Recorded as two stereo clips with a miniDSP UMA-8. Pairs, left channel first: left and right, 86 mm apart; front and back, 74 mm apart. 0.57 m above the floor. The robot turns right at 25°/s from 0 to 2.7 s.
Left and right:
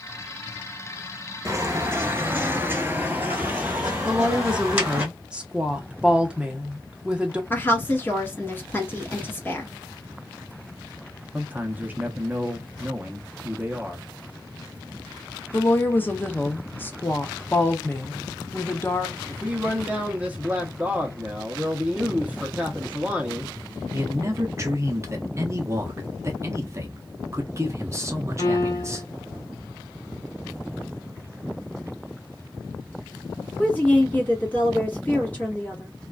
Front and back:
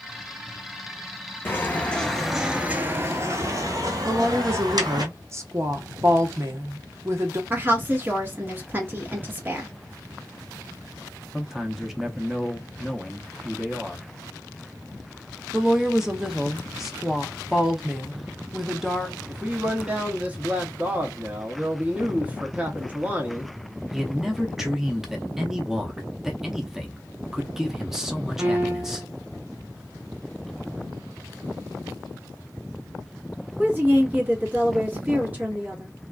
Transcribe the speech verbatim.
The lawyer was a little, squat, bald man with a do- Our house is yours and there's plenty and to spare. Sometimes there's never no knowing who they are. The lawyer was a little, squat, bald man with a dark... If we run down this black dog now, there'll be news for Captain Trelawney. He had never dreamed that any walk, that anything, could give him so much happiness. Where's the Yankee that the Delawares fear return the other?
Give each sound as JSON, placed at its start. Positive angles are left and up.
{"t": 1.4, "sound": "footsteps", "azimuth_deg": -55, "distance_m": 0.7}
{"t": 4.0, "sound": "a woman speaking", "azimuth_deg": -165, "distance_m": 0.7}
{"t": 7.5, "sound": "a woman speaking", "azimuth_deg": 140, "distance_m": 0.9}
{"t": 11.3, "sound": "a man speaking", "azimuth_deg": -105, "distance_m": 0.7}
{"t": 15.5, "sound": "a woman speaking", "azimuth_deg": 100, "distance_m": 0.6}
{"t": 19.3, "sound": "a man speaking", "azimuth_deg": -140, "distance_m": 0.7}
{"t": 23.9, "sound": "a man speaking", "azimuth_deg": -100, "distance_m": 0.6}
{"t": 28.4, "sound": "a piano", "azimuth_deg": 120, "distance_m": 0.6}
{"t": 33.6, "sound": "a woman speaking", "azimuth_deg": 140, "distance_m": 1.3}